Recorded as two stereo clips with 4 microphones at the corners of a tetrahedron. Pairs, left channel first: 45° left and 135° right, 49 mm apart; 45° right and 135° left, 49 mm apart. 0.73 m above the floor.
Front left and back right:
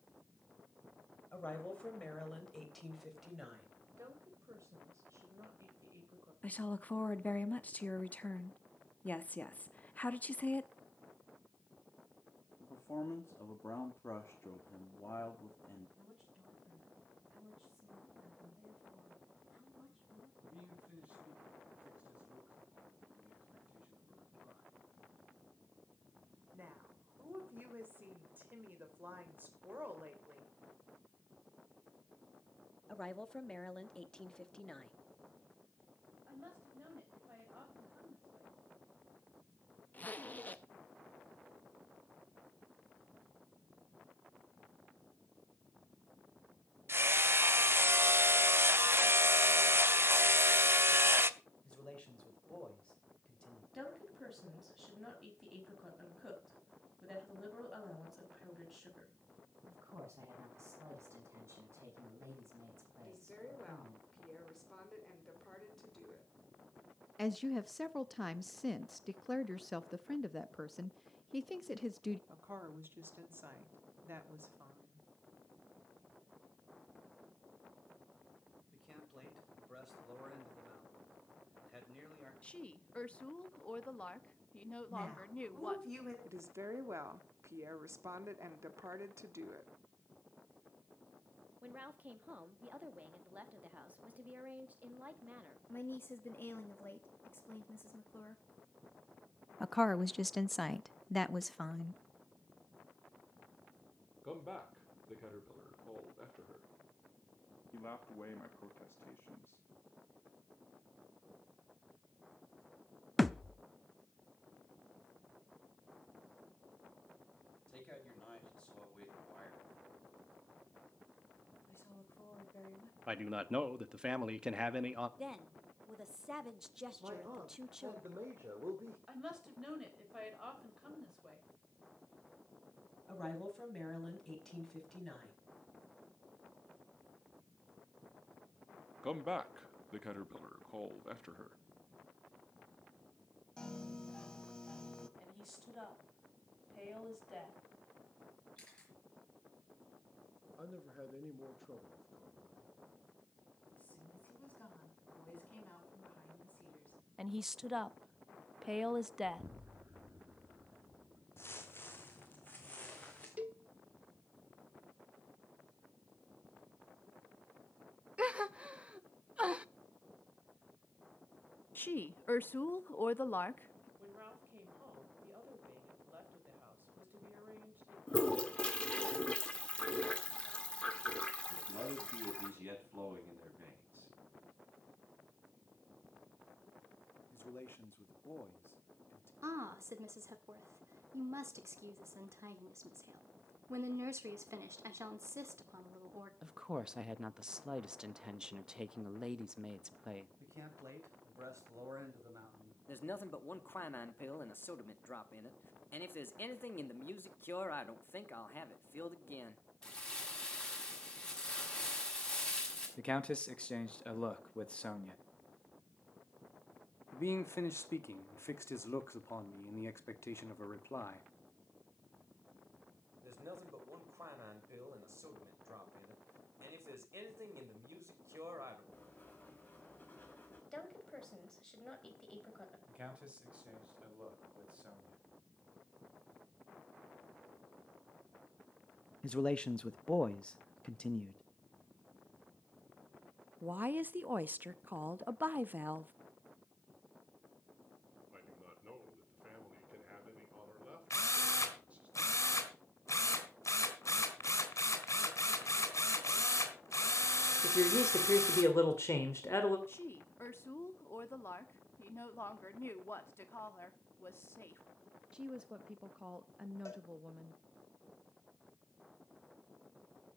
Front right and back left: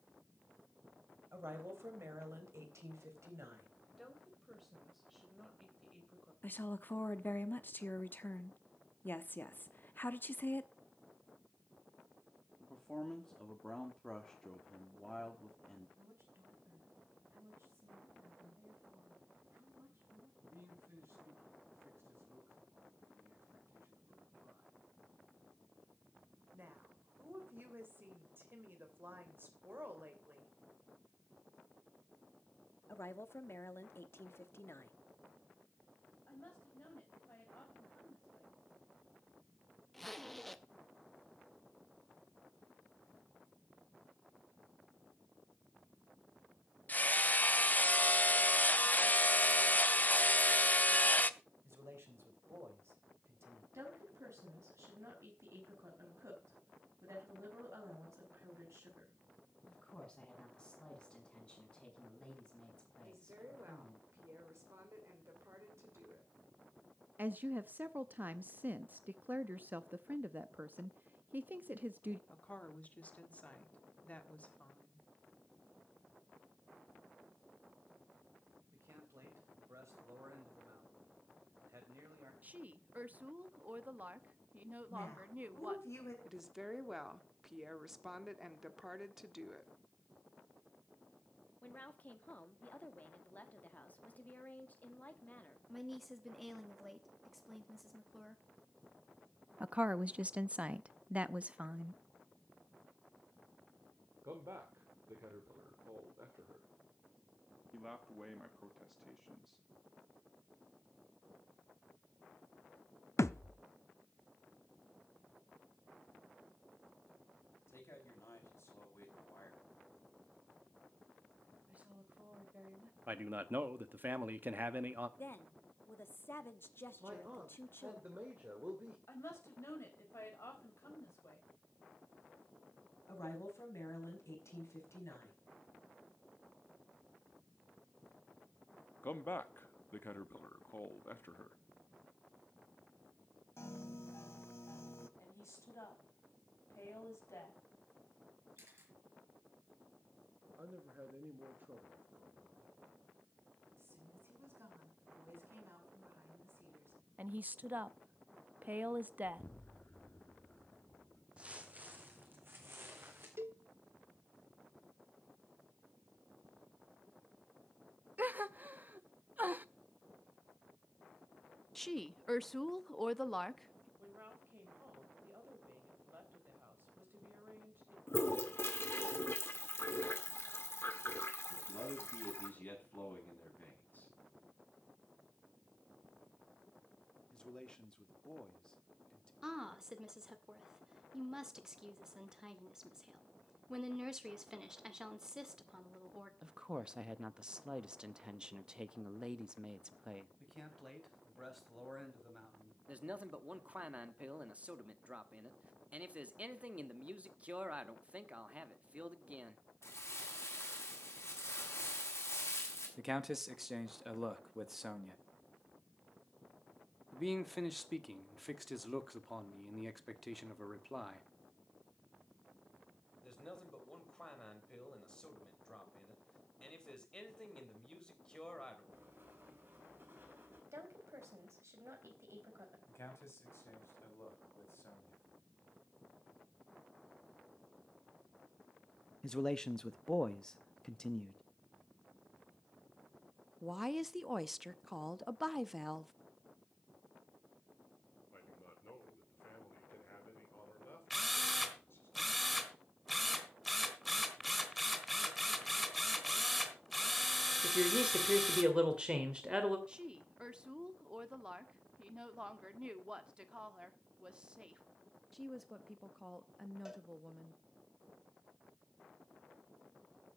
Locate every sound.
1.3 s a woman speaking: 100° left, 4 m; by 3.7 s 150° left, 4.5 m
4.0 s a woman speaking: 140° right, 3 m
6.4 s a woman speaking: 10° right, 0.9 m
12.6 s a man speaking: 30° left, 1.6 m
16.0 s a woman speaking: 145° left, 5.5 m
20.4 s a man speaking: 165° left, 7.5 m
26.5 s a woman speaking: 175° left, 3 m
32.9 s a woman speaking: 30° right, 1.0 m
36.3 s a woman speaking: 80° right, 3.5 m
39.9 s a zipper: 35° left, 0.8 m
46.9 s hammering: 100° right, 0.6 m
51.6 s a man speaking: 115° left, 3.5 m
53.7 s a woman speaking: 135° left, 5 m
59.7 s a woman speaking: 110° right, 4.5 m
63.0 s a woman speaking: 125° left, 3 m
67.2 s a woman speaking: 135° left, 0.5 m
72.3 s a woman speaking: 100° right, 1.7 m
78.7 s a man speaking: 140° left, 4 m
82.4 s a woman speaking: 100° left, 0.8 m
84.9 s a woman speaking: 45° right, 6.5 m
86.2 s a woman speaking: 145° right, 1.2 m
91.6 s a woman speaking: 90° right, 1.7 m
95.7 s a woman speaking: 45° left, 1.4 m
99.6 s a woman speaking: 135° left, 0.5 m
104.2 s a man speaking: 135° left, 1.8 m
107.7 s a man speaking: 55° left, 1.1 m
113.2 s a thud: 45° right, 0.6 m
117.7 s a man speaking: 30° right, 6 m
121.7 s a woman speaking: 80° left, 3.5 m
123.1 s a man speaking: 160° left, 1.0 m
125.2 s a woman speaking: 60° right, 1.2 m
127.0 s a man speaking: 175° right, 2 m
129.1 s a woman speaking: 60° right, 4.5 m
133.1 s a woman speaking: 40° right, 5.5 m
139.0 s a man speaking: 60° right, 1.0 m
143.6 s a piano: 30° right, 1.1 m
145.2 s a woman speaking: 45° right, 5 m
148.6 s a camera shutter: 115° left, 4.5 m
150.6 s a man speaking: 135° left, 1.2 m
153.8 s a woman speaking: 105° left, 6.5 m
157.2 s a woman speaking: 150° left, 0.6 m
159.2 s an explosion: 95° right, 1.0 m
161.4 s footsteps: 70° left, 1.8 m; by 163.3 s 105° left, 3.5 m
163.4 s a cowbell: 165° left, 0.7 m
168.2 s a gasp: 165° left, 0.5 m
171.8 s a woman speaking: 35° left, 0.5 m
174.0 s a woman speaking: 175° left, 4 m
178.1 s a toilet flushing: 25° right, 2.0 m
181.5 s a man speaking: 90° right, 6 m
187.3 s a man speaking: 25° left, 1.7 m
189.4 s a woman speaking: 150° right, 2.0 m
196.4 s a woman speaking: 175° left, 0.7 m
200.4 s a man speaking: 140° right, 3.5 m
202.9 s a man speaking: 80° left, 1.2 m
209.8 s crumpling: 30° right, 5.5 m
213.0 s a man speaking: 60° left, 1.1 m
217.1 s a man speaking: 45° left, 1.3 m
223.2 s a man speaking: 120° right, 3.5 m
228.9 s writing: 100° left, 5 m
230.7 s a woman speaking: 120° left, 4 m
232.9 s a man speaking: 70° right, 4 m
239.2 s a man speaking: 5° left, 0.6 m
243.6 s a woman speaking: 145° right, 0.6 m
248.3 s a man speaking: 75° right, 3 m
251.1 s a drill: 45° left, 3 m
257.6 s a man speaking: 65° left, 2 m
259.9 s a woman speaking: 65° left, 1.5 m
265.3 s a woman speaking: 140° right, 0.8 m
266.9 s a cowbell: 55° left, 1.6 m